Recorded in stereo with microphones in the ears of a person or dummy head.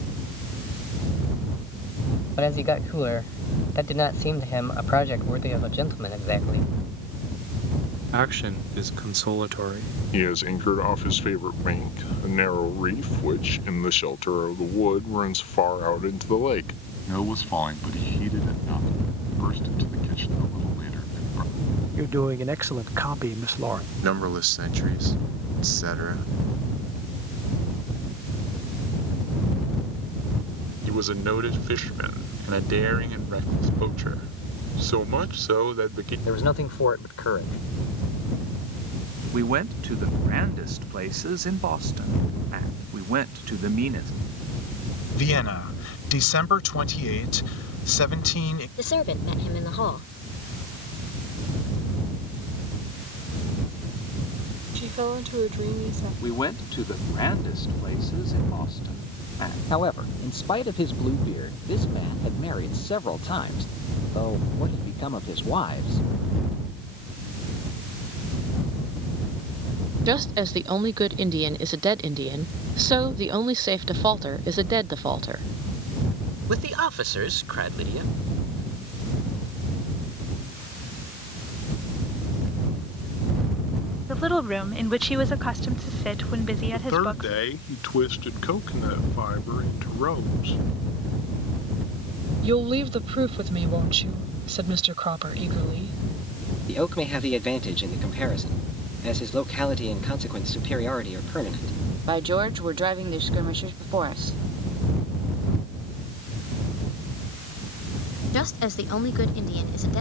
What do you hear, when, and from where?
2.4 s a man speaking: 15° left (ahead or behind)
8.1 s a man speaking: 60° right (ahead or behind)
10.1 s a man speaking: 40° left (ahead or behind)
17.1 s a man speaking: 10° left (ahead or behind)
22.0 s a man speaking: 15° right (ahead or behind)
24.0 s a man speaking: 80° right
30.9 s a man speaking: 85° right
36.3 s a man speaking: 80° left
39.3 s a man speaking: 55° right (ahead or behind)
45.2 s a man speaking: 80° left
48.8 s a woman speaking: 65° left (ahead or behind)
54.8 s a woman speaking: 40° right (ahead or behind)
56.2 s a man speaking: 25° left (ahead or behind)
59.7 s a man speaking: 25° left (ahead or behind)
70.1 s a woman speaking: 20° right (ahead or behind)
76.5 s a man speaking: 90° right
84.1 s a woman speaking: centre (ahead or behind)
86.7 s a man speaking: 65° left (ahead or behind)
92.4 s a woman speaking: 30° right (ahead or behind)
96.7 s a man speaking: 5° left (ahead or behind)
102.1 s a woman speaking: 30° right (ahead or behind)
108.3 s a woman speaking: 70° left (ahead or behind)